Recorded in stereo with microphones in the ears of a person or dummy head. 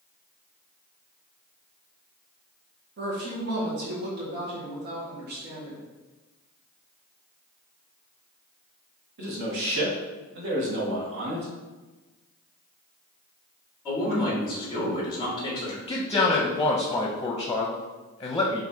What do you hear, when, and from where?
3.0 s a woman speaking: 55° right (ahead or behind), 0.9 m
9.2 s a man speaking: 65° right (ahead or behind), 1.3 m
13.8 s a man speaking: 25° left (ahead or behind), 1.8 m
15.9 s a man speaking: 15° left (ahead or behind), 0.5 m